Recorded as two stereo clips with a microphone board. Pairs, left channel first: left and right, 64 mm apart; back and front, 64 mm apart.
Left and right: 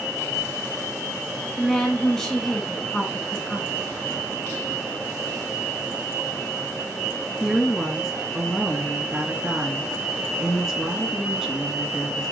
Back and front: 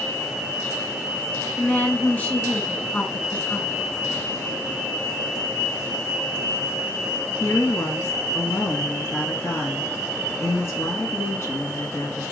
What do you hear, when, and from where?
1.6 s a woman speaking: 160° left, 1.4 m
7.4 s a woman speaking: 175° right, 1.9 m